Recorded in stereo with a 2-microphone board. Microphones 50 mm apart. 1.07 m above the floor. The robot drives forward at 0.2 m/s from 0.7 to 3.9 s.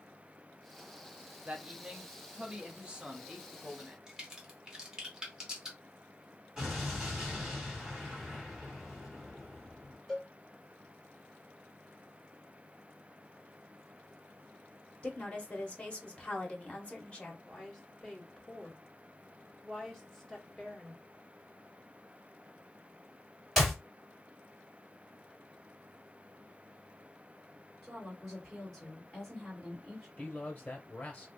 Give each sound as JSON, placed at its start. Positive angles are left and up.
{"t": 1.4, "sound": "a man speaking", "side_deg": -30, "distance_m": 0.7}
{"t": 4.1, "sound": "a crack", "side_deg": -15, "distance_m": 1.0}
{"t": 6.6, "sound": "an explosion", "side_deg": -15, "distance_m": 1.8}
{"t": 10.1, "sound": "a cowbell", "side_deg": -5, "distance_m": 1.5}
{"t": 15.0, "sound": "a woman speaking", "side_deg": 25, "distance_m": 1.0}
{"t": 17.5, "sound": "a woman speaking", "side_deg": 10, "distance_m": 1.4}
{"t": 23.6, "sound": "a clap", "side_deg": 0, "distance_m": 2.0}
{"t": 27.8, "sound": "a woman speaking", "side_deg": 5, "distance_m": 2.0}
{"t": 30.2, "sound": "a man speaking", "side_deg": 25, "distance_m": 0.7}